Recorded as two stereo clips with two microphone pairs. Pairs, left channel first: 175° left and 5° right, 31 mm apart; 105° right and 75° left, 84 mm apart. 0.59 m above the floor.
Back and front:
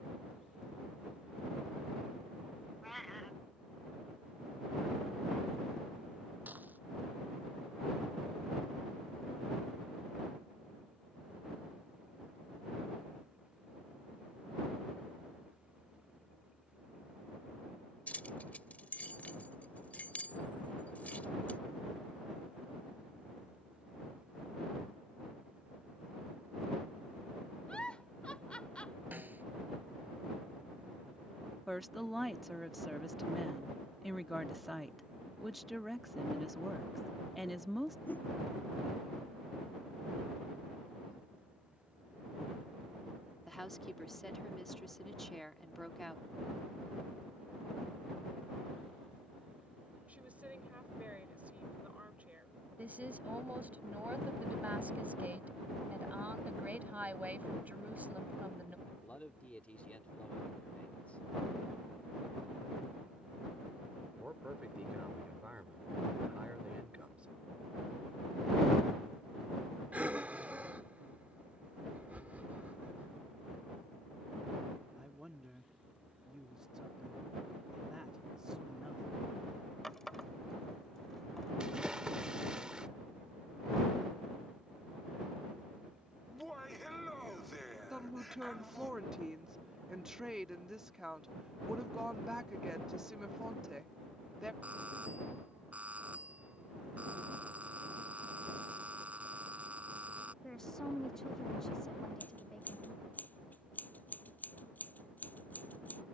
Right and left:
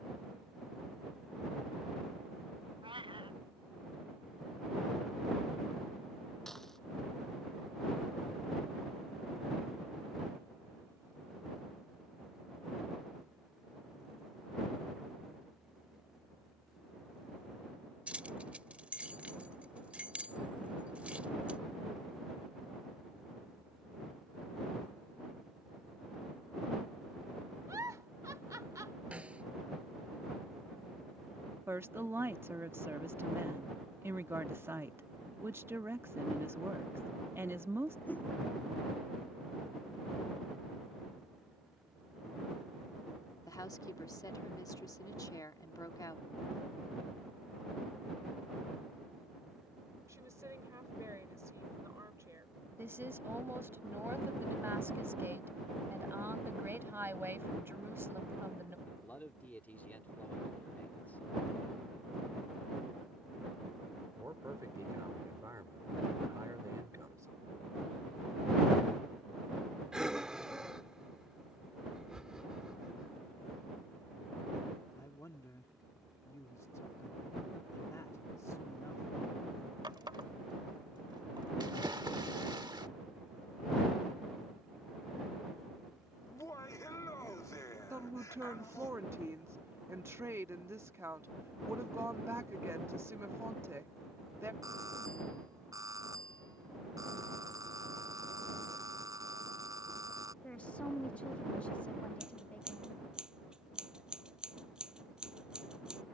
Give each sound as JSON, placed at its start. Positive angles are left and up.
{"t": 2.8, "sound": "a cat meowing", "azimuth_deg": 85}
{"t": 6.5, "sound": "dishes clattering", "azimuth_deg": -20}
{"t": 18.1, "sound": "keys jangling", "azimuth_deg": 145}
{"t": 27.7, "sound": "a giggle", "azimuth_deg": 120}
{"t": 29.1, "sound": "a snare drum", "azimuth_deg": 0}
{"t": 31.7, "sound": "a woman speaking", "azimuth_deg": 75}
{"t": 38.1, "sound": "a whoosh", "azimuth_deg": -175}
{"t": 43.5, "sound": "a woman speaking", "azimuth_deg": -110}
{"t": 50.1, "sound": "a woman speaking", "azimuth_deg": 25}
{"t": 52.8, "sound": "a woman speaking", "azimuth_deg": 15}
{"t": 58.9, "sound": "a man speaking", "azimuth_deg": -175}
{"t": 64.1, "sound": "a man speaking", "azimuth_deg": 30}
{"t": 69.9, "sound": "breathing", "azimuth_deg": -5}
{"t": 75.0, "sound": "a man speaking", "azimuth_deg": -70}
{"t": 79.8, "sound": "a running tap", "azimuth_deg": 95}
{"t": 81.6, "sound": "a splash", "azimuth_deg": 50}
{"t": 86.3, "sound": "laughter", "azimuth_deg": -95}
{"t": 87.9, "sound": "a woman speaking", "azimuth_deg": 45}
{"t": 94.6, "sound": "a doorbell", "azimuth_deg": 30}
{"t": 100.4, "sound": "a woman speaking", "azimuth_deg": -155}
{"t": 102.2, "sound": "scissors", "azimuth_deg": 155}